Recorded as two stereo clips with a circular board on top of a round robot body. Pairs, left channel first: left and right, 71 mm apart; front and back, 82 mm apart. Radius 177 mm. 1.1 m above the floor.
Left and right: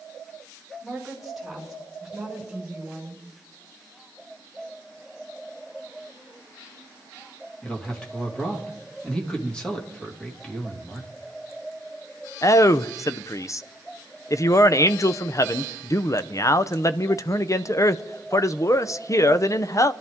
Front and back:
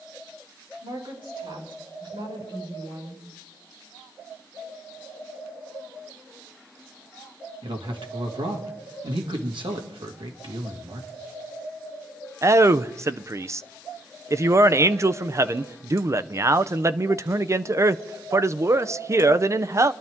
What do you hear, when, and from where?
0.8 s a woman speaking: straight behind, 5 m; by 3.2 s 165° right, 6.5 m
7.6 s a man speaking: 170° left, 2.5 m
12.4 s a man speaking: 130° left, 0.7 m